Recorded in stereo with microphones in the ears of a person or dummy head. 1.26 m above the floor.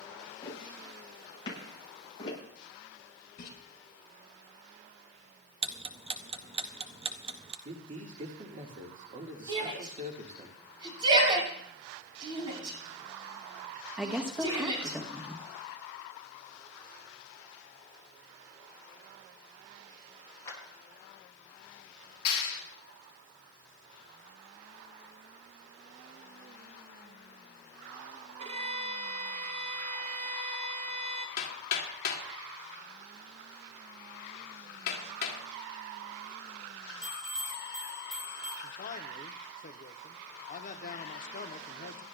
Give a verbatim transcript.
With these different methods, under the special circumstances. Damn it! Damn it! I guess we'll have to go on. Finally, said Wilson, I got down on my stomach and had to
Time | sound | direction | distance
0.4 | footsteps | 20° left (ahead or behind) | 9 m
3.4 | a splash | 50° left (ahead or behind) | 8 m
5.6 | ticking | 30° right (ahead or behind) | 0.6 m
7.7 | a man speaking | 40° right (ahead or behind) | 1.7 m
9.5 | a shout | 30° right (ahead or behind) | 7 m
14.0 | a woman speaking | 5° right (ahead or behind) | 1.2 m
20.4 | a clap | 15° left (ahead or behind) | 10 m
22.2 | a clap | 35° left (ahead or behind) | 8.5 m
28.4 | a violin | 30° right (ahead or behind) | 1.3 m
31.4 | hammering | 60° left (ahead or behind) | 2 m
37.0 | a bell | 5° right (ahead or behind) | 6 m
38.6 | a man speaking | 35° left (ahead or behind) | 0.8 m